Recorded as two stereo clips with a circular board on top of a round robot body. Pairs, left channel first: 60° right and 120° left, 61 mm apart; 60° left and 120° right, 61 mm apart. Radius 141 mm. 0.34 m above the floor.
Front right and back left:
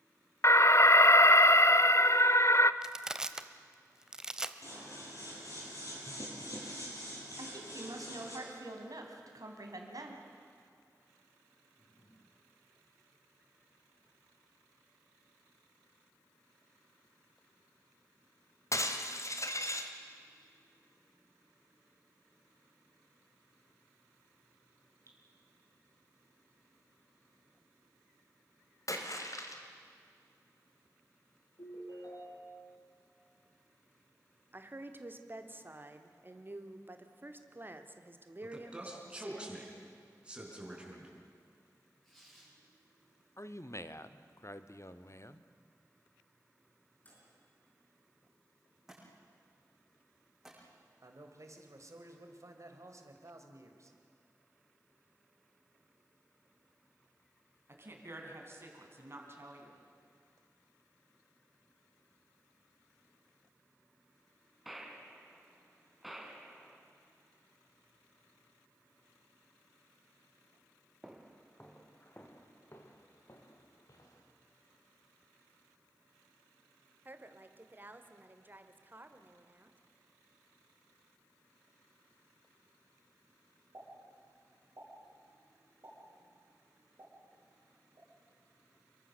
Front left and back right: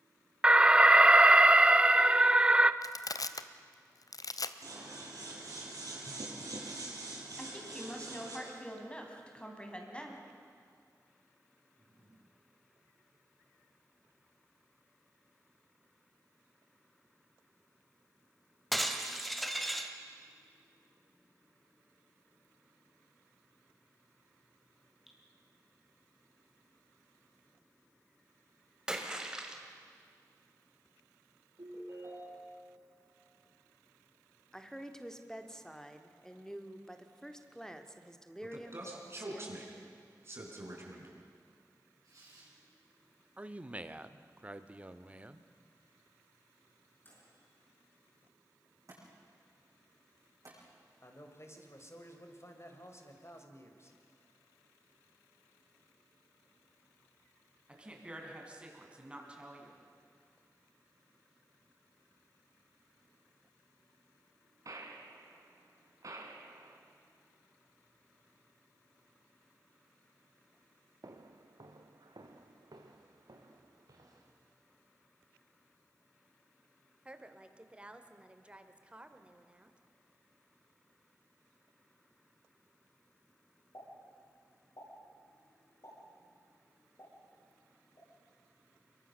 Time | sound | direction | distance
0.4 | an alarm | 50° right | 0.8 m
2.8 | crushing | 40° left | 0.7 m
4.6 | scissors | 95° right | 5 m
7.4 | a woman speaking | 130° left | 3.5 m
11.8 | breathing | 40° right | 8 m
18.7 | breaking glass | 30° right | 1.8 m
25.1 | dripping | 155° left | 3 m
28.9 | a splash | 45° right | 2.5 m
31.6 | a ringtone | 70° right | 6.5 m
34.5 | a woman speaking | 135° left | 1.6 m
38.4 | a man speaking | 165° right | 5.5 m
42.0 | tearing paper | 150° right | 6.5 m
43.4 | a man speaking | 60° right | 1.2 m
47.0 | a microwave | straight ahead | 6.5 m
48.9 | a thud | 155° right | 8 m
51.0 | a man speaking | 95° left | 3 m
57.7 | a woman speaking | 165° left | 4 m
64.7 | a gunshot | 155° right | 2.5 m
71.0 | footsteps | 155° right | 2 m
77.0 | a woman speaking | 170° left | 1.7 m
83.7 | a pop | 75° left | 9 m